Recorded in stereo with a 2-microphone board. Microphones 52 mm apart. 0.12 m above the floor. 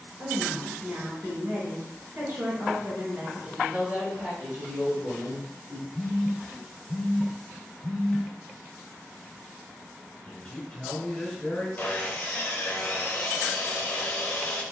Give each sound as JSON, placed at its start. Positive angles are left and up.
{"t": 0.2, "sound": "a woman speaking", "side_deg": -45, "distance_m": 1.7}
{"t": 3.6, "sound": "a woman speaking", "side_deg": -40, "distance_m": 1.8}
{"t": 6.0, "sound": "a phone buzzing", "side_deg": 5, "distance_m": 1.2}
{"t": 10.2, "sound": "a man speaking", "side_deg": 25, "distance_m": 1.8}
{"t": 11.8, "sound": "sawing", "side_deg": 35, "distance_m": 1.0}